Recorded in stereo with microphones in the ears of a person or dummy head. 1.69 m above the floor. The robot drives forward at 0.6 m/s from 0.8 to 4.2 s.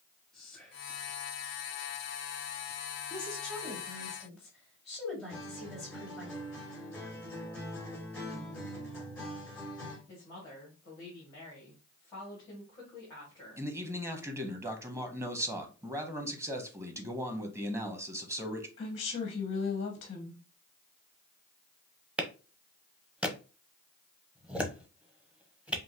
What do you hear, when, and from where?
0.3 s whispering: 5° left (ahead or behind), 0.5 m
3.1 s a woman speaking: 5° left (ahead or behind), 2.5 m
5.3 s a guitar: 5° left (ahead or behind), 3.5 m
10.1 s a woman speaking: 25° left (ahead or behind), 2 m
13.6 s a man speaking: 20° right (ahead or behind), 1.1 m
18.8 s a woman speaking: 40° left (ahead or behind), 1.1 m
22.2 s a clap: 10° right (ahead or behind), 0.8 m